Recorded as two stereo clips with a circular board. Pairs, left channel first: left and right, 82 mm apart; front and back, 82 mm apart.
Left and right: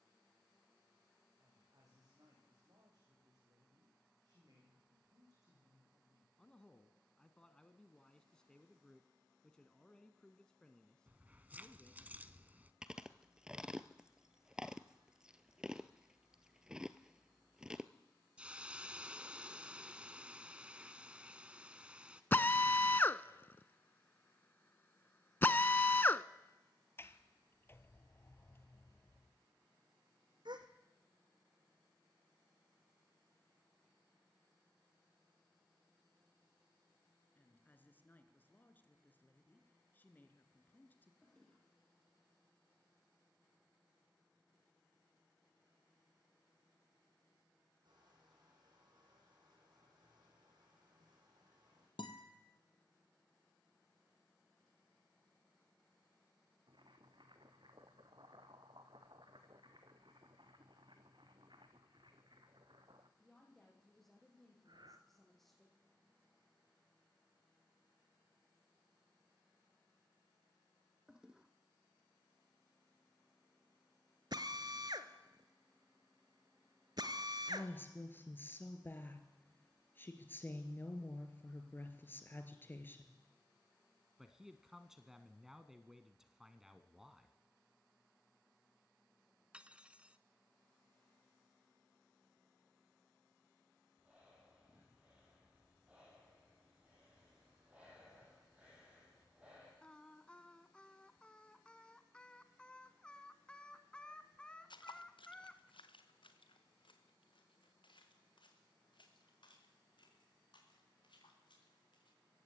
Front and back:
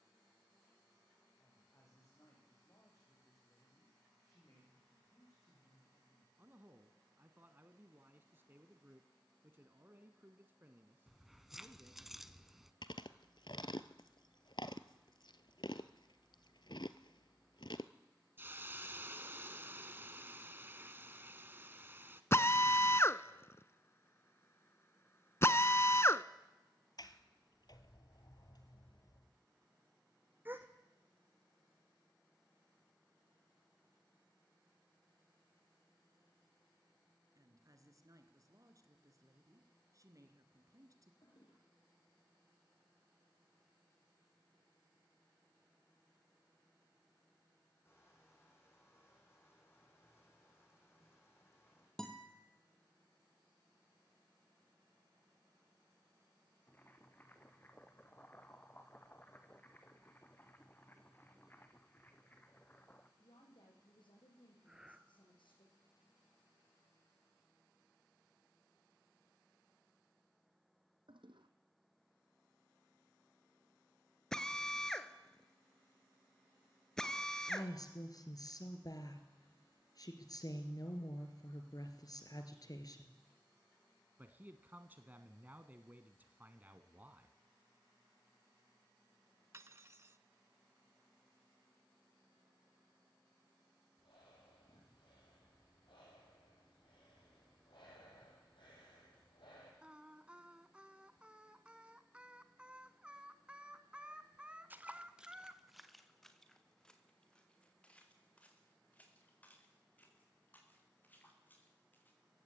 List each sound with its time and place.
1.4 s a woman speaking: 50° right, 9 m
6.4 s a man speaking: 160° left, 1.2 m
11.1 s keys jangling: 100° right, 0.7 m
12.8 s chewing: 10° right, 0.9 m
18.4 s a hiss: 150° right, 1.0 m
22.3 s a drill: 40° left, 0.5 m
27.0 s a sliding door: 30° left, 1.3 m
30.4 s a gasp: 115° right, 1.9 m
37.4 s a woman speaking: 150° left, 2 m
41.2 s a toilet flushing: 10° left, 5.5 m
47.9 s crushing: 60° right, 7 m
52.0 s a guitar: 80° left, 1.9 m
56.7 s boiling: 70° right, 2.5 m
63.2 s a woman speaking: 5° left, 7 m
64.7 s breathing: 100° right, 1.2 m
71.1 s a toilet flushing: 170° right, 1.5 m
74.3 s a drill: 80° right, 1.1 m
77.5 s a woman speaking: 30° left, 3 m
84.2 s a man speaking: 165° right, 1.1 m
89.5 s cutlery clinking: 155° right, 0.8 m
94.0 s breathing: 15° right, 7 m
99.8 s singing: 140° left, 1.1 m
104.7 s footsteps: 110° left, 1.4 m; by 112.1 s 70° left, 8 m